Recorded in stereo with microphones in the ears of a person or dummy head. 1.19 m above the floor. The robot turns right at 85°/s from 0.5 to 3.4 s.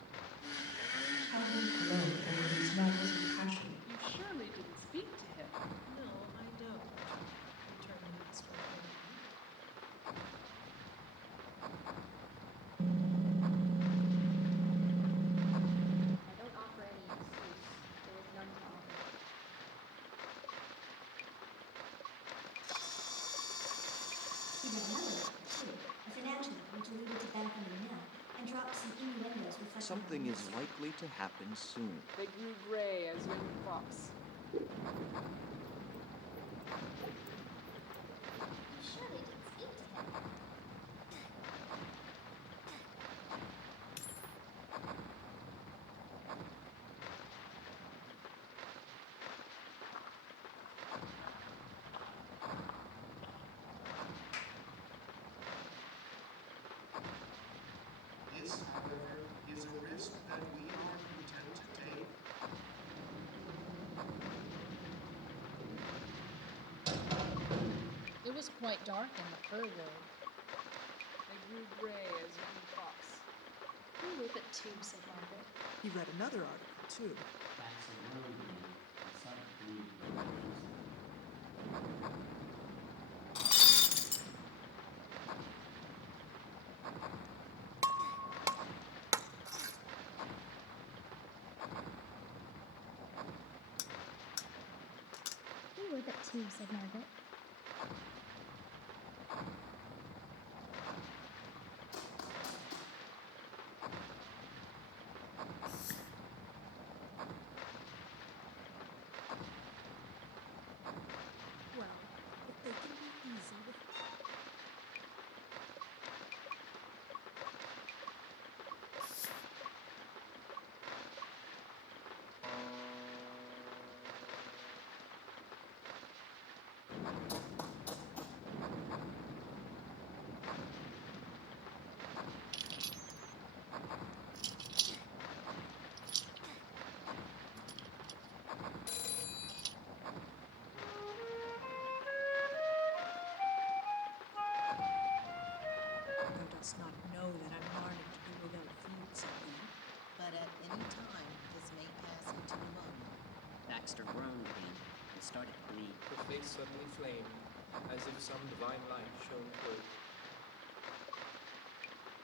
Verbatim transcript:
How he glowed over these matters of passion. You surely didn't speak to him. No, I don't, returned the master coldly. I don't offer any excuse. There is none to offer. He did another letter, too, a financial one which alluded to Ben from the mill, and dropped some innuendos reflecting something is likely to happen soon. They grew gray as young crops. You surely didn't speak to him. This, however, is a risk that we are content to take. It was quite dark in the fir wood. They grew gray as young crops. We whip it too, said Margaret. He read another article, too. That's a early view, and some believe We whip it too, said Margaret. Not know that I'm learning to do without food, said he. But at any time, this may pass into pneumonia. Baxter groaned again and started to bleed. Her face suddenly flamed, as if some divine light shone through.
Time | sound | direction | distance
1.3 | a woman speaking | 90° right | 8 m
3.9 | a woman speaking | 10° left (ahead or behind) | 3 m
5.9 | a woman speaking | 75° left (ahead or behind) | 4 m
12.8 | typing on a keyboard | 30° right (ahead or behind) | 0.6 m
16.3 | a woman speaking | 5° right (ahead or behind) | 3.5 m
22.4 | a camera shutter | 20° left (ahead or behind) | 0.7 m
24.6 | a woman speaking | 30° right (ahead or behind) | 9.5 m
29.8 | a man speaking | centre (ahead or behind) | 0.6 m
32.2 | a woman speaking | 15° left (ahead or behind) | 0.8 m
34.5 | scissors | 55° right (ahead or behind) | 1.1 m
38.7 | a woman speaking | 30° left (ahead or behind) | 8 m
44.0 | a dropped coin | 45° left (ahead or behind) | 1.8 m
49.8 | running footsteps | 65° left (ahead or behind) | 5.5 m
54.3 | a clap | 65° left (ahead or behind) | 3 m
58.3 | a man speaking | 80° right | 9.5 m
62.8 | a sliding door | 25° right (ahead or behind) | 6 m
68.2 | a woman speaking | 25° right (ahead or behind) | 1.3 m
71.3 | a woman speaking | 20° left (ahead or behind) | 1.4 m
74.0 | a woman speaking | 5° left (ahead or behind) | 2.5 m
75.8 | a woman speaking | 55° left (ahead or behind) | 1.2 m
77.6 | a man speaking | 10° right (ahead or behind) | 7.5 m
83.3 | breaking glass | 35° left (ahead or behind) | 3 m
87.8 | breaking glass | 15° right (ahead or behind) | 0.8 m
93.8 | cutlery clinking | 65° left (ahead or behind) | 0.7 m
95.8 | a woman speaking | 15° left (ahead or behind) | 0.9 m
101.9 | running footsteps | 80° left | 9 m
105.7 | a whoosh | 80° left | 9 m
111.7 | a woman speaking | 60° right (ahead or behind) | 0.8 m
113.9 | a violin | 15° right (ahead or behind) | 7.5 m
119.0 | a whoosh | 75° left (ahead or behind) | 1.7 m
122.4 | a guitar | 10° left (ahead or behind) | 2.5 m
127.3 | running footsteps | 15° left (ahead or behind) | 2.5 m
132.5 | keys jangling | 20° right (ahead or behind) | 0.5 m
138.9 | a phone ringing | 45° left (ahead or behind) | 0.8 m
140.7 | a flute | 15° left (ahead or behind) | 3 m
146.4 | a woman speaking | 75° left (ahead or behind) | 2 m
150.2 | a woman speaking | 75° left (ahead or behind) | 2 m
153.7 | a man speaking | 75° left (ahead or behind) | 1.6 m
156.1 | a man speaking | 70° left (ahead or behind) | 3.5 m